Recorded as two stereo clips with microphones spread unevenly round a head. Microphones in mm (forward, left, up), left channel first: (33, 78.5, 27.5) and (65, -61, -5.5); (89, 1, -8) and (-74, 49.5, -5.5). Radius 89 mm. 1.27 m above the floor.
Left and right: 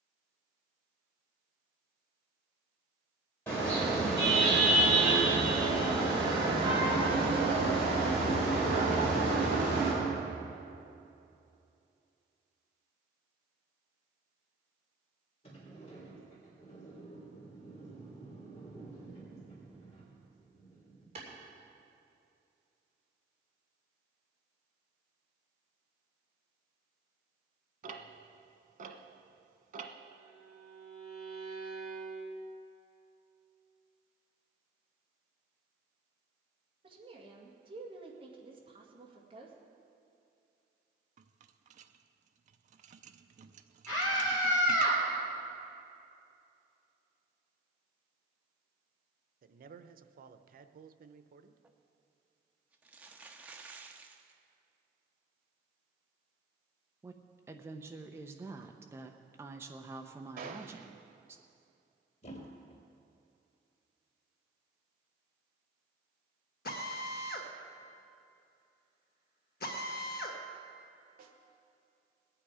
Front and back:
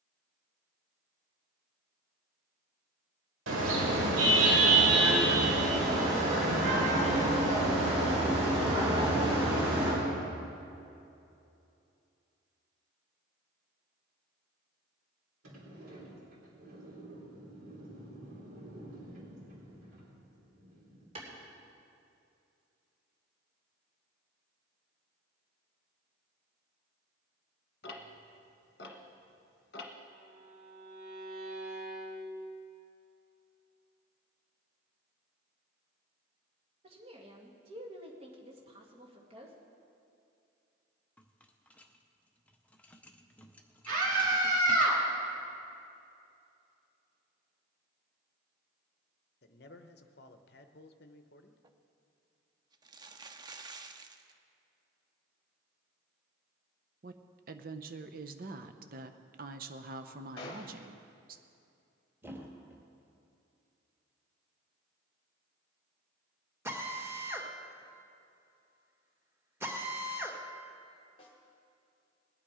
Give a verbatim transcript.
But Miriam, do you really think it is possible for ghosts? That never has a fall of tadpoles been reported? What adventure is that that I shall have for my lodging?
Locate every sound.
3.5 s a car horn: straight behind, 3 m; by 9.9 s 130° right, 6 m
15.4 s a sliding door: 165° left, 4 m
21.1 s a clap: 135° right, 2.5 m
27.8 s ticking: 55° right, 1.2 m
30.1 s a violin: 145° right, 3 m
36.8 s a woman speaking: 135° right, 2 m
41.2 s a rattle: 100° right, 0.7 m
43.9 s a scream: straight behind, 3.5 m
49.4 s a man speaking: 55° right, 0.8 m
51.6 s crumpling: straight behind, 0.7 m
57.0 s a woman speaking: 150° right, 0.7 m
60.4 s a gunshot: 70° right, 1.4 m
62.2 s a thud: 90° left, 2 m
66.7 s a drill: 85° left, 1.8 m
71.2 s a snare drum: 80° right, 1.5 m